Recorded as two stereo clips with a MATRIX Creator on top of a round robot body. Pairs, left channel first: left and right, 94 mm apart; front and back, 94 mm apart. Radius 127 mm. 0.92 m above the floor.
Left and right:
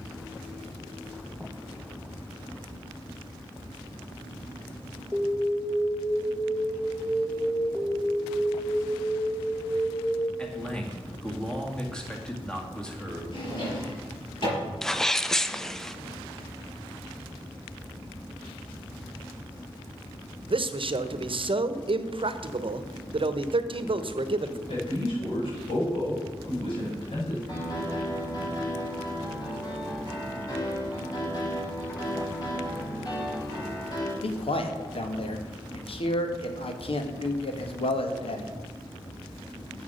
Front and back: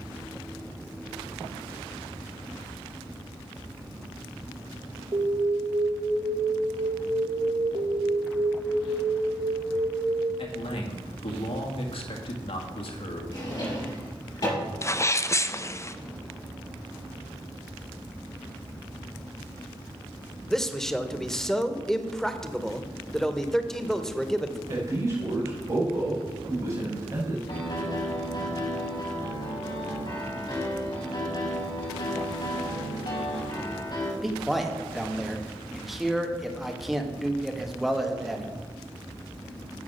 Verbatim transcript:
At length, the long-expected knock was heard. This was shown to be so impracticable that only thirteen votes were given. At these words, Bobo, who was in attendance, be quiet down there. Here, if I can't do it as well as that.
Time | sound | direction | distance
5.1 | an alarm | 150° left | 2.5 m
10.4 | a man speaking | 10° left | 2.5 m
13.3 | a drawer | 50° left | 5.5 m
14.8 | a sneeze | 10° left | 0.9 m
20.5 | a man speaking | 85° right | 0.9 m
24.7 | a man speaking | 125° left | 6 m
27.5 | a piano | 45° left | 4.5 m
34.2 | a man speaking | 90° left | 1.6 m